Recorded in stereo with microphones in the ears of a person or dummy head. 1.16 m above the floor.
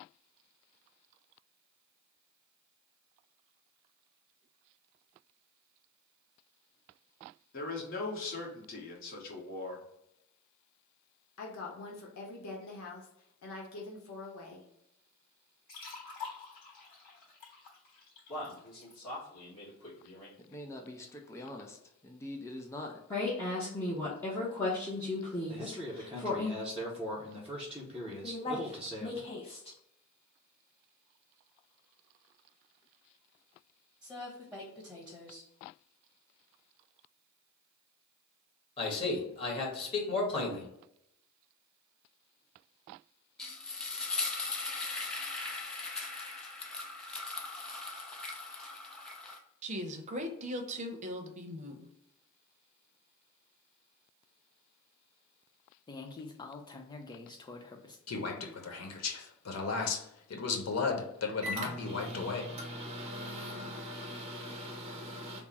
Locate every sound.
7.5 s a man speaking: 50° left (ahead or behind), 1.2 m
11.4 s a woman speaking: 80° left, 0.8 m
15.7 s a splash: 55° left (ahead or behind), 2.0 m
18.3 s a man speaking: 35° left (ahead or behind), 1.8 m
20.4 s a man speaking: 10° left (ahead or behind), 0.6 m
23.1 s a woman speaking: 15° left (ahead or behind), 0.7 m
25.5 s a man speaking: centre (ahead or behind), 0.6 m
28.2 s a woman speaking: 25° left (ahead or behind), 1.0 m
34.0 s a woman speaking: 10° right (ahead or behind), 1.2 m
38.8 s a man speaking: 35° left (ahead or behind), 1.7 m
43.4 s frying: 10° left (ahead or behind), 0.6 m
49.6 s a woman speaking: 35° right (ahead or behind), 0.7 m
55.9 s a man speaking: 20° left (ahead or behind), 0.5 m
58.1 s a man speaking: 80° left, 1.0 m
61.4 s a microwave: 30° right (ahead or behind), 0.6 m